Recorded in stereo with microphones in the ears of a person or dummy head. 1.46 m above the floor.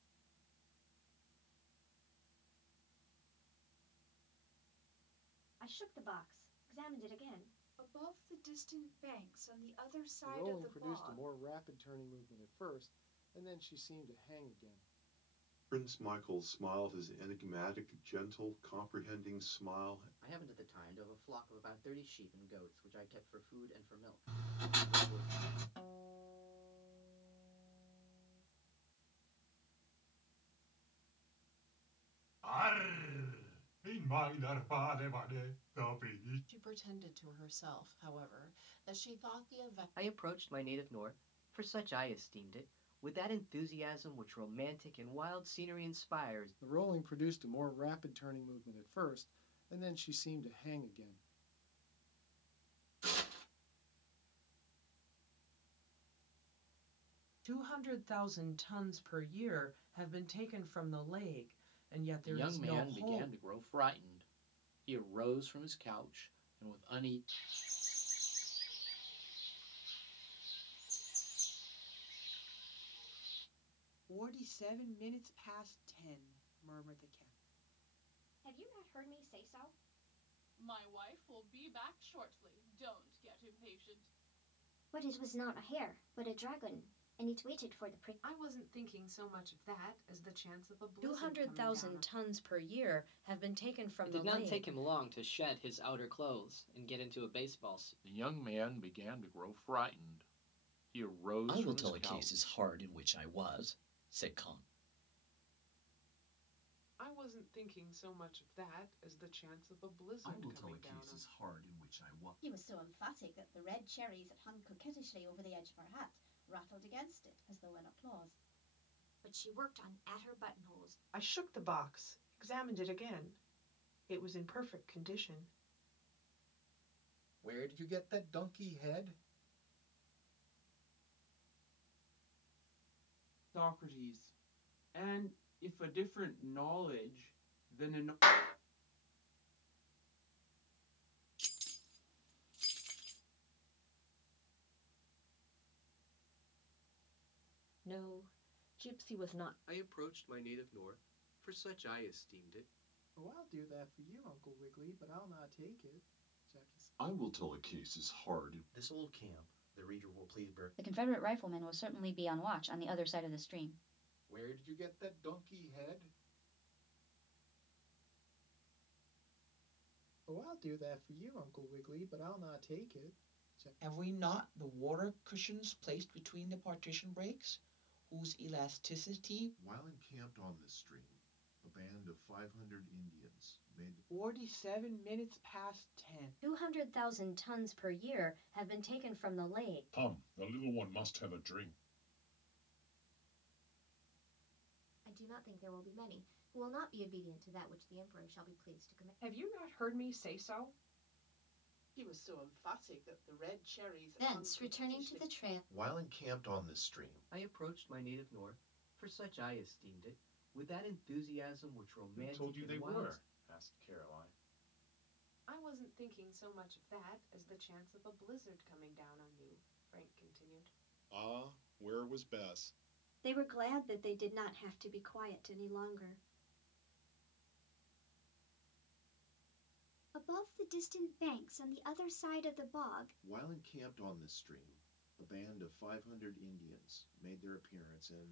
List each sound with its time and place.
5.6 s a woman speaking: 5° left (ahead or behind), 0.9 m
7.8 s a woman speaking: 55° right (ahead or behind), 1.3 m
10.2 s a man speaking: 25° left (ahead or behind), 0.5 m
15.7 s a man speaking: 25° right (ahead or behind), 1.3 m
20.2 s a man speaking: 60° right (ahead or behind), 0.9 m
24.3 s writing: 30° right (ahead or behind), 1.6 m
25.8 s a guitar: 5° left (ahead or behind), 1.4 m
32.4 s singing: 10° right (ahead or behind), 1.7 m
36.5 s a woman speaking: 80° right, 0.8 m
40.0 s a man speaking: 10° right (ahead or behind), 0.6 m
46.6 s a man speaking: 80° left, 0.5 m
53.0 s tearing paper: 40° right (ahead or behind), 1.1 m
57.5 s a woman speaking: 70° right (ahead or behind), 0.9 m
62.2 s a man speaking: 45° right (ahead or behind), 0.5 m
67.3 s a bird: 15° left (ahead or behind), 1.1 m
74.1 s a woman speaking: 85° left, 0.7 m
78.4 s a woman speaking: 15° left (ahead or behind), 0.9 m
80.6 s a woman speaking: 30° right (ahead or behind), 1.6 m
84.9 s a woman speaking: 15° left (ahead or behind), 0.8 m
88.2 s a woman speaking: 55° right (ahead or behind), 1.6 m
91.0 s a woman speaking: 75° right (ahead or behind), 0.7 m
94.0 s a man speaking: 35° left (ahead or behind), 0.6 m
98.0 s a man speaking: 5° left (ahead or behind), 0.5 m
101.5 s a man speaking: 50° right (ahead or behind), 0.7 m
107.0 s a woman speaking: 5° left (ahead or behind), 1.2 m
110.2 s a man speaking: 55° right (ahead or behind), 1.7 m
112.4 s a woman speaking: 60° left (ahead or behind), 1.0 m
119.2 s a woman speaking: 75° right (ahead or behind), 0.8 m
121.1 s a woman speaking: centre (ahead or behind), 1.6 m
127.4 s a man speaking: 70° right (ahead or behind), 1.1 m
133.5 s a man speaking: 50° left (ahead or behind), 0.9 m
138.2 s a clap: 40° left (ahead or behind), 0.8 m
141.4 s keys jangling: 5° right (ahead or behind), 0.6 m
147.8 s a woman speaking: 10° left (ahead or behind), 0.5 m
149.7 s a man speaking: 70° left (ahead or behind), 0.7 m
153.2 s a man speaking: 45° right (ahead or behind), 0.9 m
157.0 s a man speaking: 20° right (ahead or behind), 1.0 m
158.7 s a man speaking: 50° right (ahead or behind), 1.4 m
160.8 s a woman speaking: centre (ahead or behind), 0.5 m
164.3 s a man speaking: 10° right (ahead or behind), 1.3 m
170.3 s a man speaking: 25° right (ahead or behind), 0.7 m
173.8 s a woman speaking: 45° right (ahead or behind), 0.7 m
179.6 s a man speaking: 60° right (ahead or behind), 1.7 m
184.1 s a woman speaking: 10° left (ahead or behind), 0.8 m
186.4 s a woman speaking: 50° right (ahead or behind), 1.0 m
189.9 s a man speaking: 55° left (ahead or behind), 0.8 m
195.1 s a woman speaking: 60° right (ahead or behind), 1.6 m
199.2 s a woman speaking: 5° left (ahead or behind), 1.2 m
202.0 s a woman speaking: 15° right (ahead or behind), 1.5 m
204.2 s a woman speaking: 80° left, 1.0 m
205.7 s a man speaking: 5° right (ahead or behind), 1.5 m
207.3 s a man speaking: 15° right (ahead or behind), 1.1 m
212.2 s a man speaking: 35° left (ahead or behind), 0.9 m
215.5 s a woman speaking: 50° right (ahead or behind), 1.6 m
221.1 s a man speaking: 50° right (ahead or behind), 0.6 m
223.2 s a woman speaking: 55° right (ahead or behind), 0.8 m
230.1 s a woman speaking: 85° left, 0.8 m
233.2 s a man speaking: 60° left (ahead or behind), 0.5 m